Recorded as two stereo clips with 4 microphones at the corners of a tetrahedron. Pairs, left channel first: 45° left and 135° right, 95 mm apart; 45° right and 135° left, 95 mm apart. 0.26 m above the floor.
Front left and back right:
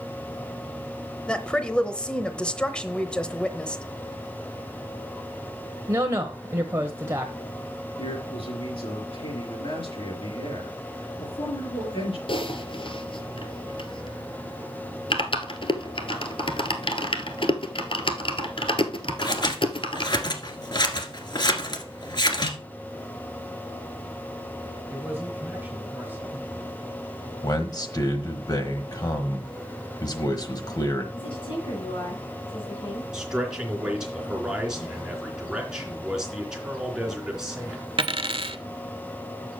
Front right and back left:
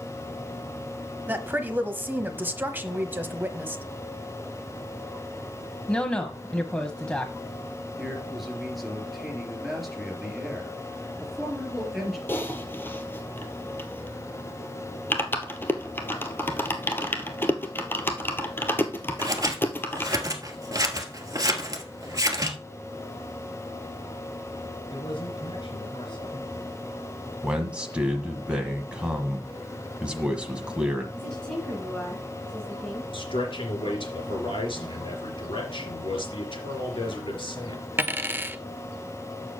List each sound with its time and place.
1.3 s a woman speaking: 110° left, 0.9 m
5.9 s a woman speaking: 110° right, 1.1 m
8.0 s a man speaking: 45° left, 3.5 m
12.3 s typing on a keyboard: 20° left, 1.1 m
19.2 s scissors: 85° left, 1.2 m
24.9 s a man speaking: 65° right, 3 m
27.4 s a man speaking: 60° left, 1.2 m
31.1 s a woman speaking: 35° left, 2.5 m
33.1 s a man speaking: 55° right, 3 m
38.0 s a dropped coin: 155° right, 0.5 m